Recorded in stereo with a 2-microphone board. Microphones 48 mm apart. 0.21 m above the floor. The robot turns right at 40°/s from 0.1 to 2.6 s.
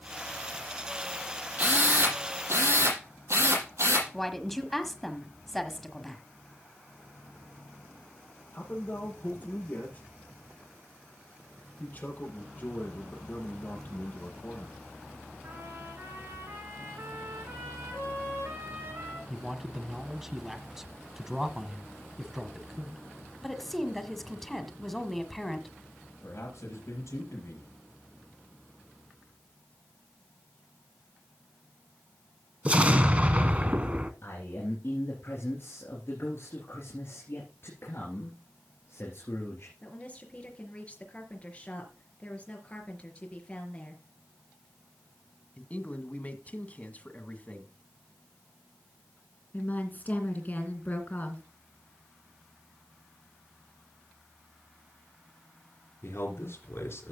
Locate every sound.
1.6 s a drill: 150° right, 7 m; by 4.0 s 110° right, 7 m
4.1 s a woman speaking: 5° left (ahead or behind), 1.3 m
8.5 s a man speaking: 35° left (ahead or behind), 5.5 m
15.4 s a trumpet: 65° right (ahead or behind), 8.5 m
19.3 s a man speaking: 10° right (ahead or behind), 1.1 m
23.4 s a woman speaking: 5° left (ahead or behind), 1.2 m
26.2 s a man speaking: 70° left (ahead or behind), 5.5 m
32.6 s an explosion: 30° right (ahead or behind), 0.8 m
34.2 s a man speaking: 55° left (ahead or behind), 3 m
39.8 s a woman speaking: 25° left (ahead or behind), 4 m
45.6 s a man speaking: 35° left (ahead or behind), 1.7 m
49.5 s a woman speaking: 35° left (ahead or behind), 2.5 m
56.0 s a man speaking: 60° left (ahead or behind), 3.5 m